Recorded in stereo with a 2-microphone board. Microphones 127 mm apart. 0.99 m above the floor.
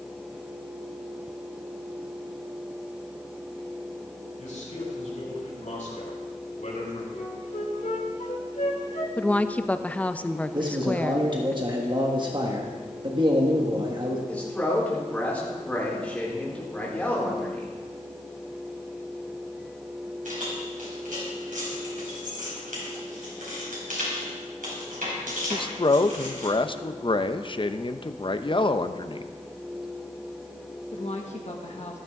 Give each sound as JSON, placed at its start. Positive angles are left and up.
{"t": 4.4, "sound": "a man speaking", "side_deg": 70, "distance_m": 4.5}
{"t": 7.1, "sound": "a flute", "side_deg": 65, "distance_m": 2.5}
{"t": 9.2, "sound": "a woman speaking", "side_deg": 10, "distance_m": 0.6}
{"t": 10.5, "sound": "a man speaking", "side_deg": -35, "distance_m": 1.5}
{"t": 14.3, "sound": "a man speaking", "side_deg": 10, "distance_m": 3.5}
{"t": 20.2, "sound": "keys jangling", "side_deg": -85, "distance_m": 5.0}
{"t": 25.5, "sound": "a man speaking", "side_deg": 40, "distance_m": 0.6}
{"t": 30.9, "sound": "a woman speaking", "side_deg": 55, "distance_m": 1.5}